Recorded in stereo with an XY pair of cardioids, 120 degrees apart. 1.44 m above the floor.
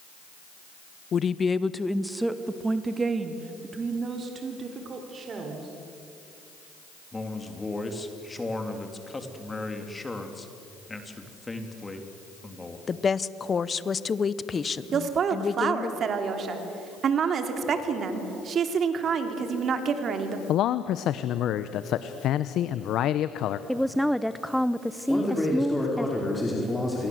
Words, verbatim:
Would he be able to insert the point again between those two difficult shells? Mona's voice, shorn of its customary assurance, answered faintly from below. The best course was to wait patiently. You'll spoil the flowers, said Alyosha. And Mama is expecting them. She is sitting crying because you would not give her any before. A long procession emerged of such fantasy and variety of color. It was now a dead calm with the sea as smooth as... One of the great historic controversies in philosophy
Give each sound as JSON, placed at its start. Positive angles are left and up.
{"t": 1.1, "sound": "a woman speaking", "azimuth_deg": 45, "distance_m": 1.1}
{"t": 7.1, "sound": "a man speaking", "azimuth_deg": 15, "distance_m": 3.0}
{"t": 12.9, "sound": "a woman speaking", "azimuth_deg": 30, "distance_m": 0.9}
{"t": 14.9, "sound": "a woman speaking", "azimuth_deg": -50, "distance_m": 3.0}
{"t": 20.5, "sound": "a man speaking", "azimuth_deg": 60, "distance_m": 0.9}
{"t": 23.7, "sound": "a woman speaking", "azimuth_deg": 0, "distance_m": 0.6}
{"t": 25.1, "sound": "a man speaking", "azimuth_deg": 10, "distance_m": 4.5}